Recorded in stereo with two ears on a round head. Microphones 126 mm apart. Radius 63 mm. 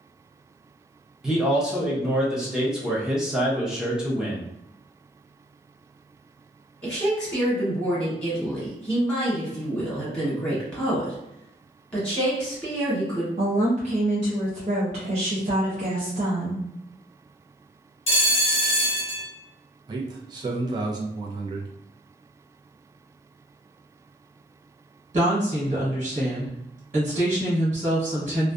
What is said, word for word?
He also ignored the states where his side was sure to win. If Shakespeare had been born in Italy, he might, if you will, have been a great poet. But Shakespeare, he could... A lump came into her throat as she thought of Gaston. Eighth, seven thousand one hundred. Don seemed to understand, and stationing himself some ten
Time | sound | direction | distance
1.2 | a man speaking | 5° right (ahead or behind) | 0.8 m
6.8 | a woman speaking | 5° left (ahead or behind) | 1.5 m
13.4 | a woman speaking | 50° right (ahead or behind) | 0.6 m
18.1 | a bell | 45° left (ahead or behind) | 0.8 m
19.9 | a man speaking | 30° right (ahead or behind) | 0.6 m
25.1 | a woman speaking | 50° right (ahead or behind) | 1.1 m